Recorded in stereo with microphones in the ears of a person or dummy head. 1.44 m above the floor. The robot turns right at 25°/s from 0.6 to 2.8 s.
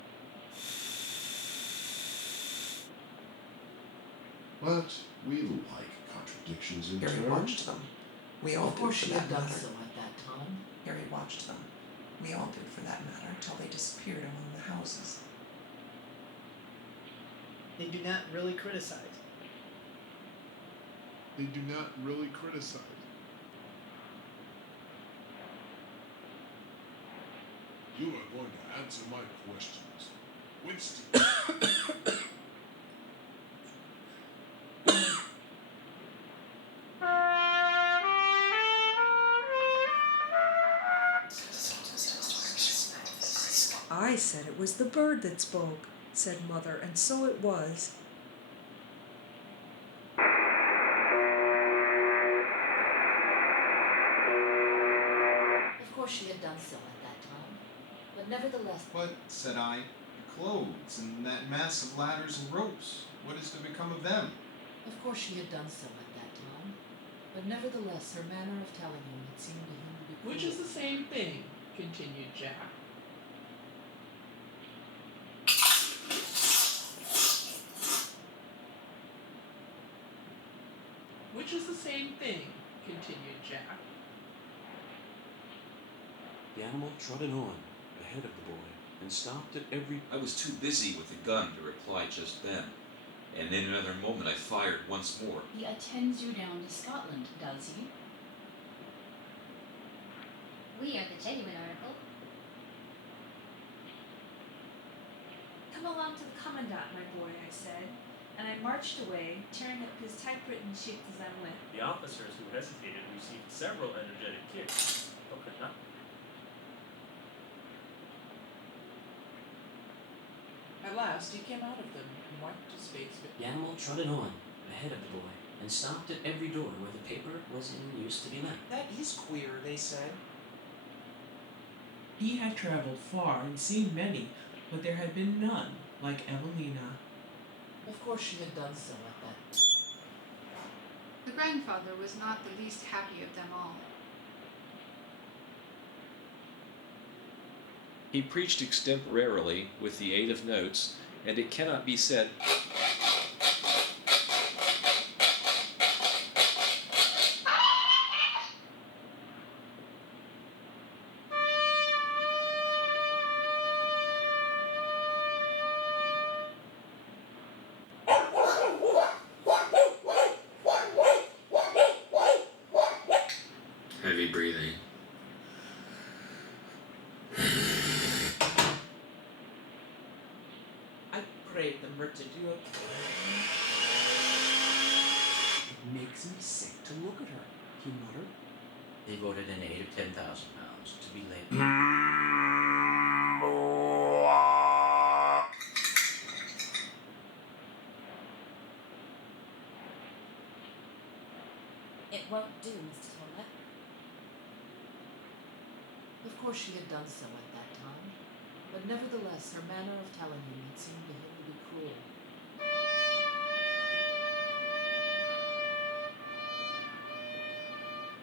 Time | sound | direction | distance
4.6 | a man speaking | 30° right (ahead or behind) | 1.6 m
7.0 | a woman speaking | 75° left (ahead or behind) | 0.9 m
8.6 | a woman speaking | 50° left (ahead or behind) | 1.5 m
10.8 | a woman speaking | 75° left (ahead or behind) | 1.1 m
17.8 | a man speaking | 15° left (ahead or behind) | 0.8 m
21.4 | a man speaking | 70° right (ahead or behind) | 0.6 m
27.9 | a man speaking | 35° right (ahead or behind) | 0.9 m
31.1 | a cough | 25° right (ahead or behind) | 0.5 m
37.0 | a trumpet | 60° left (ahead or behind) | 0.6 m
41.3 | whispering | 65° left (ahead or behind) | 1.1 m
43.9 | a woman speaking | 55° left (ahead or behind) | 0.6 m
50.2 | a buzzer | 20° left (ahead or behind) | 0.6 m
55.8 | a woman speaking | 40° left (ahead or behind) | 1.3 m
58.9 | a man speaking | 50° left (ahead or behind) | 1.6 m
64.8 | a woman speaking | 55° right (ahead or behind) | 1.2 m
70.2 | a woman speaking | 15° right (ahead or behind) | 0.7 m
75.5 | chewing | 30° left (ahead or behind) | 1.1 m
81.3 | a woman speaking | 45° left (ahead or behind) | 1.5 m
86.5 | a man speaking | 20° left (ahead or behind) | 0.7 m
90.1 | a man speaking | 75° right (ahead or behind) | 0.9 m
95.5 | a woman speaking | 5° right (ahead or behind) | 1.2 m
100.7 | a woman speaking | 20° right (ahead or behind) | 1.4 m
105.7 | a woman speaking | 45° left (ahead or behind) | 1.5 m
111.7 | a man speaking | 35° left (ahead or behind) | 0.9 m
114.7 | a camera shutter | 40° right (ahead or behind) | 0.6 m
120.8 | a woman speaking | 25° left (ahead or behind) | 0.7 m
123.4 | a man speaking | 40° right (ahead or behind) | 1.3 m
128.7 | a woman speaking | 60° left (ahead or behind) | 1.1 m
132.2 | a woman speaking | 60° right (ahead or behind) | 1.3 m
137.9 | a woman speaking | 25° left (ahead or behind) | 1.2 m
139.5 | a sliding door | 40° right (ahead or behind) | 0.8 m
141.3 | a woman speaking | 75° right (ahead or behind) | 0.8 m
148.1 | a man speaking | 50° left (ahead or behind) | 0.7 m
152.4 | an alarm clock | 20° left (ahead or behind) | 0.6 m
157.4 | a scream | 85° left | 1.0 m
161.3 | a trumpet | 50° left (ahead or behind) | 1.0 m
168.1 | a dog barking | 35° left (ahead or behind) | 1.1 m
173.3 | breathing | centre (ahead or behind) | 0.8 m
178.4 | a door slam | 40° left (ahead or behind) | 0.9 m
181.1 | a woman speaking | 45° left (ahead or behind) | 1.3 m
182.6 | a blender | 35° right (ahead or behind) | 1.6 m
185.7 | a woman speaking | 35° right (ahead or behind) | 0.6 m
189.1 | a man speaking | 55° left (ahead or behind) | 1.2 m
191.5 | singing | 30° left (ahead or behind) | 0.5 m
195.5 | a rattle | 40° left (ahead or behind) | 1.8 m
202.1 | a woman speaking | 30° left (ahead or behind) | 0.6 m
206.2 | a woman speaking | 75° right (ahead or behind) | 0.6 m
212.6 | a trumpet | 60° left (ahead or behind) | 1.0 m
216.2 | a trumpet | 5° right (ahead or behind) | 1.2 m